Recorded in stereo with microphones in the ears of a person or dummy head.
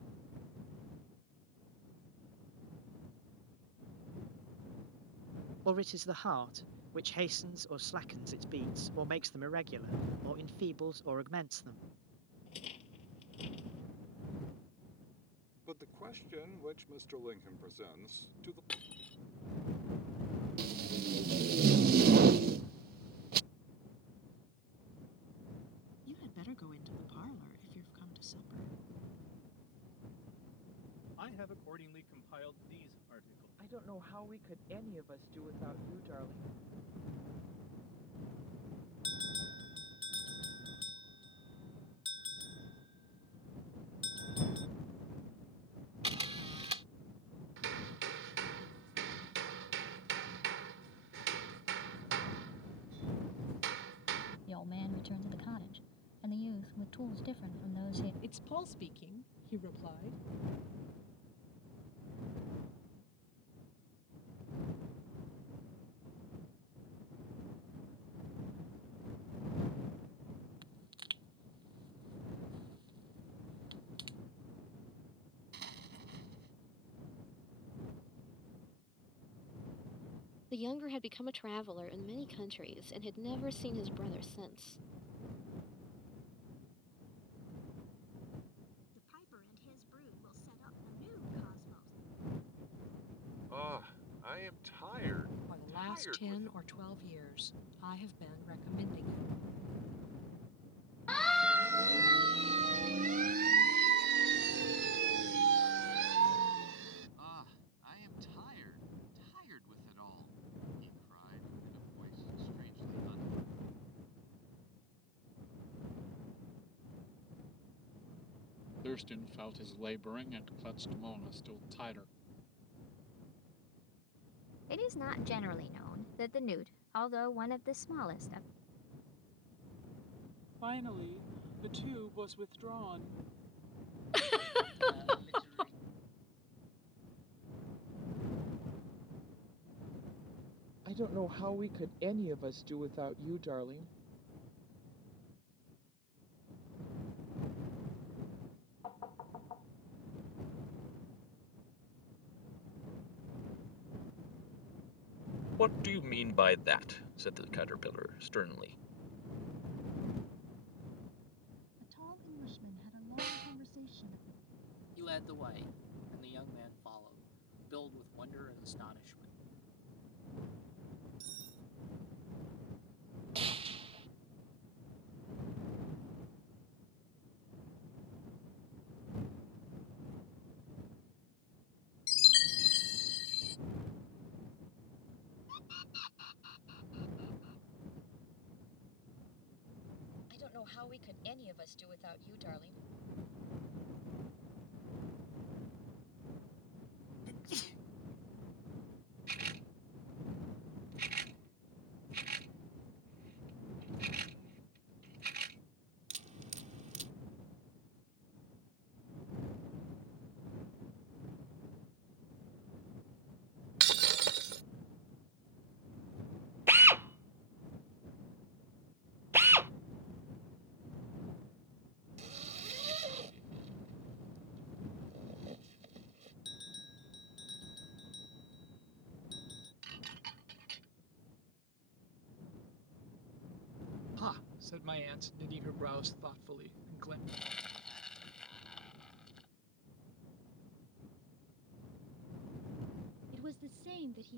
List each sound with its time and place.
5.7 s a man speaking: 85° right
12.5 s a rattle: 35° left (ahead or behind)
15.7 s a man speaking: 15° right (ahead or behind)
18.7 s crushing: 5° left (ahead or behind)
20.6 s tape being pulled: 45° right (ahead or behind)
26.1 s a woman speaking: 65° left (ahead or behind)
31.2 s a man speaking: 65° left (ahead or behind)
33.6 s a woman speaking: 10° right (ahead or behind)
39.0 s a bell: 25° right (ahead or behind)
46.0 s a camera shutter: 30° right (ahead or behind)
47.6 s hammering: 65° right (ahead or behind)
54.5 s a woman speaking: 25° left (ahead or behind)
58.2 s a woman speaking: 40° left (ahead or behind)
70.6 s a pop: 25° right (ahead or behind)
75.5 s an explosion: 55° right (ahead or behind)
80.5 s a woman speaking: 5° left (ahead or behind)
89.0 s a woman speaking: 90° left
93.5 s a man speaking: 15° right (ahead or behind)
95.5 s a woman speaking: 85° left
101.1 s a siren: 5° left (ahead or behind); by 107.1 s 75° right (ahead or behind)
107.2 s a man speaking: 85° right
118.8 s a man speaking: centre (ahead or behind)
124.7 s a woman speaking: 65° left (ahead or behind)
130.6 s a woman speaking: 35° right (ahead or behind)
134.1 s a giggle: centre (ahead or behind)
140.8 s a woman speaking: 20° right (ahead or behind)
148.8 s knocking: 25° left (ahead or behind)
155.6 s a man speaking: 50° left (ahead or behind)
161.8 s a woman speaking: 75° right (ahead or behind)
163.2 s a snare drum: 50° right (ahead or behind)
165.0 s a man speaking: 75° left (ahead or behind)
171.2 s cutlery clinking: 75° right (ahead or behind)
173.3 s a gunshot: 30° right (ahead or behind)
182.1 s a chime: 65° left (ahead or behind)
185.5 s a scream: 50° left (ahead or behind)
190.3 s a woman speaking: 55° left (ahead or behind)
197.3 s a sneeze: 65° left (ahead or behind)
199.3 s a camera shutter: 55° right (ahead or behind)
206.1 s dripping: 40° right (ahead or behind)
213.8 s breaking glass: 55° right (ahead or behind)
216.7 s a drill: 15° right (ahead or behind)
222.2 s a zipper: 35° right (ahead or behind)
226.4 s a bell: 5° right (ahead or behind)
229.8 s dishes clattering: 55° right (ahead or behind)
234.2 s a man speaking: 70° right (ahead or behind)
237.3 s crumpling: centre (ahead or behind)
243.3 s a woman speaking: 60° right (ahead or behind)